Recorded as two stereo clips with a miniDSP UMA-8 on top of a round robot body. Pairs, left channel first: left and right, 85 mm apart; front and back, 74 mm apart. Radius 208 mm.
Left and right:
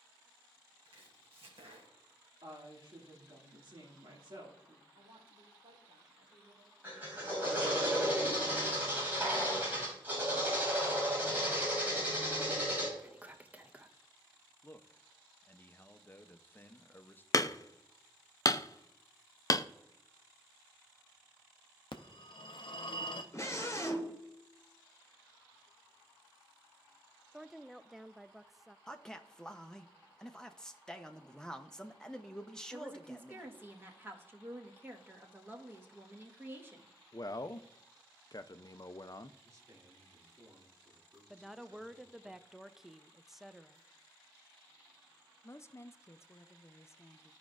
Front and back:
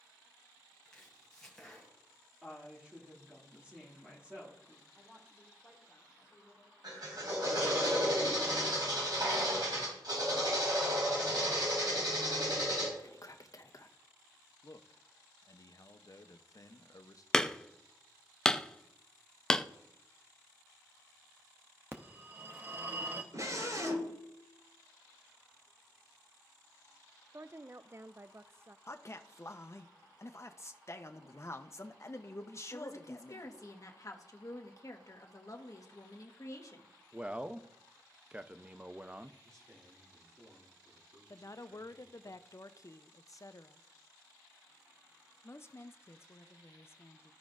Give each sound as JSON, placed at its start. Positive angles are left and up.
{"t": 0.8, "sound": "chopping", "azimuth_deg": -80, "distance_m": 1.9}
{"t": 2.4, "sound": "a woman speaking", "azimuth_deg": -110, "distance_m": 2.0}
{"t": 4.9, "sound": "a woman speaking", "azimuth_deg": -105, "distance_m": 3.5}
{"t": 6.8, "sound": "a drill", "azimuth_deg": -155, "distance_m": 4.0}
{"t": 13.0, "sound": "whispering", "azimuth_deg": -25, "distance_m": 1.0}
{"t": 14.6, "sound": "a man speaking", "azimuth_deg": 25, "distance_m": 0.7}
{"t": 17.3, "sound": "hammering", "azimuth_deg": 75, "distance_m": 0.6}
{"t": 21.9, "sound": "a phone ringing", "azimuth_deg": 115, "distance_m": 0.6}
{"t": 23.3, "sound": "a scream", "azimuth_deg": 145, "distance_m": 3.0}
{"t": 27.3, "sound": "a woman speaking", "azimuth_deg": 180, "distance_m": 0.5}
{"t": 28.9, "sound": "a man speaking", "azimuth_deg": 10, "distance_m": 0.7}
{"t": 32.7, "sound": "a woman speaking", "azimuth_deg": -30, "distance_m": 1.4}
{"t": 37.1, "sound": "a man speaking", "azimuth_deg": 110, "distance_m": 0.6}
{"t": 39.4, "sound": "a man speaking", "azimuth_deg": -145, "distance_m": 2.5}
{"t": 41.3, "sound": "a woman speaking", "azimuth_deg": -5, "distance_m": 0.7}
{"t": 45.4, "sound": "a woman speaking", "azimuth_deg": 40, "distance_m": 0.6}